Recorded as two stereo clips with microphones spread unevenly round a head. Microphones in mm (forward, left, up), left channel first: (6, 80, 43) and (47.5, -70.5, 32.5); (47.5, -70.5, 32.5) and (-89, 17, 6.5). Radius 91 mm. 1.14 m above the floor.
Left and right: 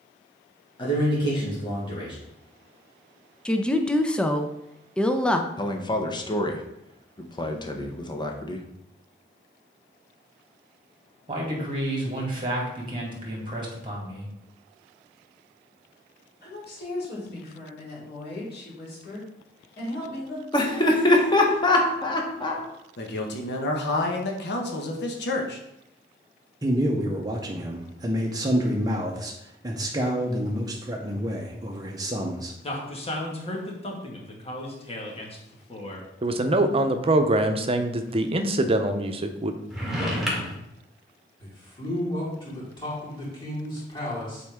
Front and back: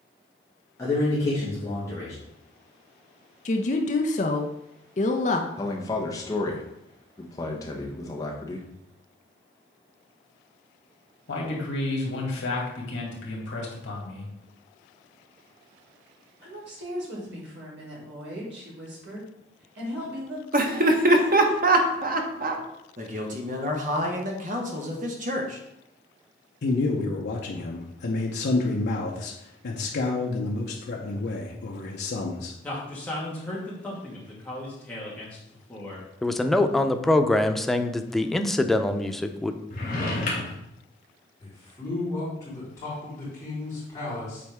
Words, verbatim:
Other indications of long duration. Should you do so, ill luck. Telling father's story, replied Teddy with alacrity. By degrees, one fact began to be impressed upon me. Come upstairs with me for a minute, Lloyd, she whispered, and help me look. The guilty men are high in the councils of this church. He knew we were watching him, and made sundry mouths, and scowled in the most threatening way over his sons. Doctor Silence heard the thumping of the collie's tail against the floor. There was a note on the program saying that the incidental music would... They flew up to the top of the king's palace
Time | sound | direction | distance
0.8 | a man speaking | 45° left | 2 m
3.5 | a woman speaking | 20° left | 0.6 m
5.6 | a man speaking | 40° left | 1.0 m
11.3 | a man speaking | 20° right | 2.5 m
16.4 | a woman speaking | 135° left | 3.5 m
20.5 | laughter | 170° left | 1.1 m
23.0 | a man speaking | 105° left | 1.3 m
26.6 | a man speaking | 15° right | 0.8 m
32.6 | a man speaking | 50° left | 1.8 m
36.2 | a man speaking | 125° right | 0.6 m
39.7 | a drawer | 15° left | 1.8 m
41.4 | a man speaking | 45° left | 4 m